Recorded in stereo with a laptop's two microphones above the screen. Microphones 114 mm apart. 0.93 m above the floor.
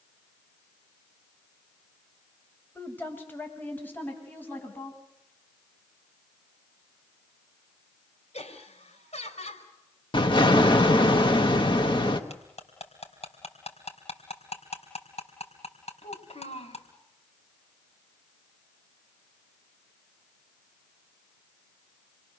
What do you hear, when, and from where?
2.8 s a woman speaking: 15° left (ahead or behind), 5.5 m
8.3 s laughter: 80° left, 3.5 m
10.1 s an explosion: 50° left (ahead or behind), 1.4 m
12.3 s cutlery clinking: 70° left (ahead or behind), 4 m
16.0 s a child speaking: 65° left (ahead or behind), 4.5 m